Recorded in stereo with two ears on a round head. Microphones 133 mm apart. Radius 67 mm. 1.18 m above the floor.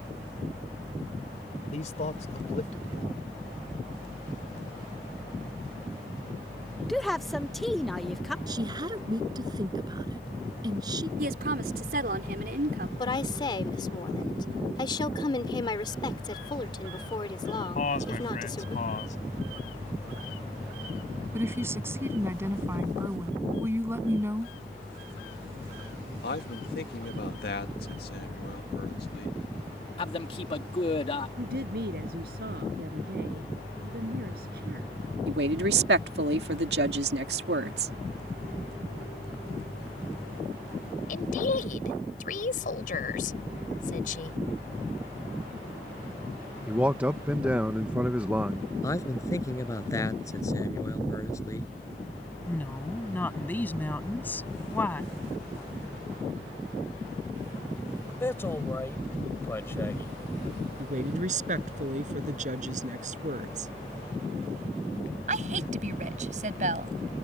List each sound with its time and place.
1.7 s a man speaking: 50° left (ahead or behind)
6.9 s a woman speaking: centre (ahead or behind)
8.5 s a woman speaking: 30° right (ahead or behind)
11.2 s a woman speaking: 65° right (ahead or behind)
13.0 s a woman speaking: 30° left (ahead or behind)
17.8 s a man speaking: 50° left (ahead or behind)
21.3 s a woman speaking: 15° right (ahead or behind)
26.2 s a man speaking: 75° left (ahead or behind)
30.0 s a man speaking: 35° left (ahead or behind)
31.4 s a woman speaking: 70° right (ahead or behind)
35.3 s a woman speaking: 80° right
41.1 s a woman speaking: 60° left (ahead or behind)
46.7 s a man speaking: 10° right (ahead or behind)
48.8 s a man speaking: 20° left (ahead or behind)
52.5 s a woman speaking: 10° left (ahead or behind)
58.2 s a man speaking: 15° left (ahead or behind)
60.8 s a woman speaking: 55° right (ahead or behind)
65.3 s a woman speaking: 50° right (ahead or behind)